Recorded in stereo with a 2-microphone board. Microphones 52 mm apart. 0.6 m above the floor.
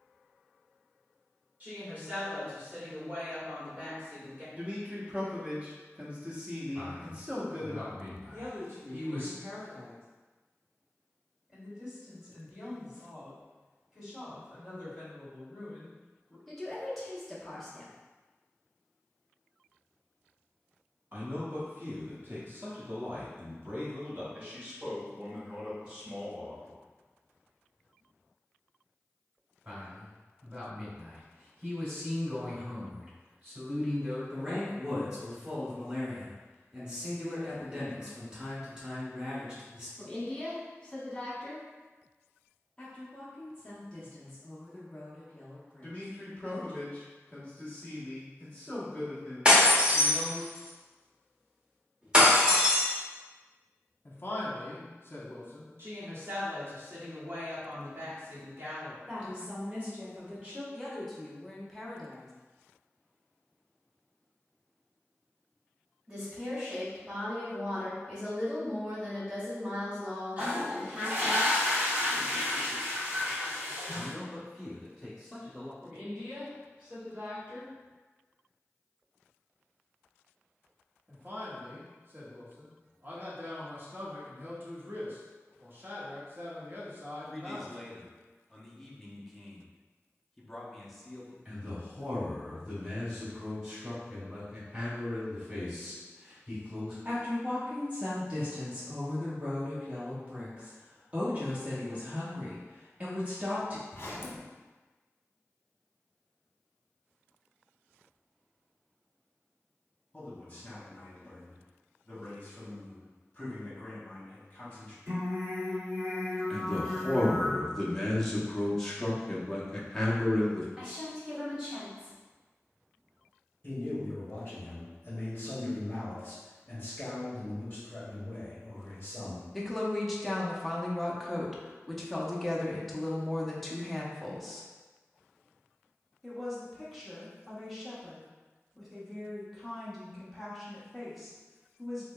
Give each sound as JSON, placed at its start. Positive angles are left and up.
{"t": 1.6, "sound": "a woman speaking", "side_deg": -35, "distance_m": 1.5}
{"t": 4.5, "sound": "a man speaking", "side_deg": -25, "distance_m": 0.8}
{"t": 6.8, "sound": "a man speaking", "side_deg": -45, "distance_m": 1.6}
{"t": 8.3, "sound": "a woman speaking", "side_deg": -60, "distance_m": 1.7}
{"t": 11.5, "sound": "a woman speaking", "side_deg": -10, "distance_m": 1.8}
{"t": 16.5, "sound": "a woman speaking", "side_deg": 5, "distance_m": 0.9}
{"t": 21.1, "sound": "a man speaking", "side_deg": -45, "distance_m": 1.2}
{"t": 24.3, "sound": "a man speaking", "side_deg": -30, "distance_m": 1.5}
{"t": 29.6, "sound": "a man speaking", "side_deg": -45, "distance_m": 1.9}
{"t": 34.3, "sound": "a man speaking", "side_deg": -20, "distance_m": 1.5}
{"t": 40.0, "sound": "a woman speaking", "side_deg": 5, "distance_m": 1.0}
{"t": 42.8, "sound": "a woman speaking", "side_deg": 15, "distance_m": 0.7}
{"t": 45.8, "sound": "a man speaking", "side_deg": 20, "distance_m": 1.3}
{"t": 49.5, "sound": "breaking glass", "side_deg": -20, "distance_m": 0.9}
{"t": 54.0, "sound": "a man speaking", "side_deg": 45, "distance_m": 0.8}
{"t": 55.8, "sound": "a woman speaking", "side_deg": -50, "distance_m": 1.1}
{"t": 59.1, "sound": "a woman speaking", "side_deg": -25, "distance_m": 1.2}
{"t": 60.7, "sound": "a woman speaking", "side_deg": 5, "distance_m": 0.7}
{"t": 66.1, "sound": "a woman speaking", "side_deg": -30, "distance_m": 1.5}
{"t": 70.4, "sound": "a toilet flushing", "side_deg": -30, "distance_m": 1.1}
{"t": 73.9, "sound": "a man speaking", "side_deg": 10, "distance_m": 1.7}
{"t": 75.8, "sound": "a woman speaking", "side_deg": -20, "distance_m": 1.3}
{"t": 81.1, "sound": "a man speaking", "side_deg": -40, "distance_m": 0.9}
{"t": 87.3, "sound": "a man speaking", "side_deg": 5, "distance_m": 0.7}
{"t": 91.5, "sound": "a man speaking", "side_deg": -30, "distance_m": 1.7}
{"t": 97.0, "sound": "a woman speaking", "side_deg": -25, "distance_m": 0.7}
{"t": 103.9, "sound": "a zipper", "side_deg": 50, "distance_m": 0.7}
{"t": 110.1, "sound": "a man speaking", "side_deg": 20, "distance_m": 1.3}
{"t": 115.1, "sound": "singing", "side_deg": -55, "distance_m": 1.4}
{"t": 116.5, "sound": "a man speaking", "side_deg": 10, "distance_m": 0.7}
{"t": 120.8, "sound": "a woman speaking", "side_deg": -15, "distance_m": 1.2}
{"t": 123.6, "sound": "a man speaking", "side_deg": 30, "distance_m": 1.0}
{"t": 129.5, "sound": "a woman speaking", "side_deg": 5, "distance_m": 0.6}
{"t": 136.2, "sound": "a woman speaking", "side_deg": 0, "distance_m": 1.0}